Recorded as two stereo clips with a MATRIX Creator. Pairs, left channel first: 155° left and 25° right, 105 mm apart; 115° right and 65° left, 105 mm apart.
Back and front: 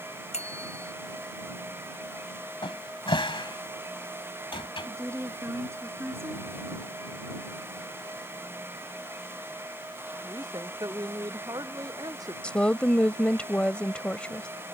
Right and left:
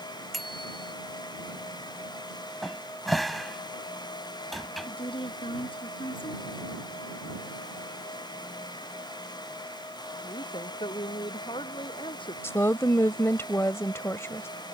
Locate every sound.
0.3 s a bicycle bell: 155° left
2.6 s a cupboard door: 160° left
4.9 s a woman speaking: 85° right
10.2 s a woman speaking: 75° right
12.4 s a woman speaking: 135° right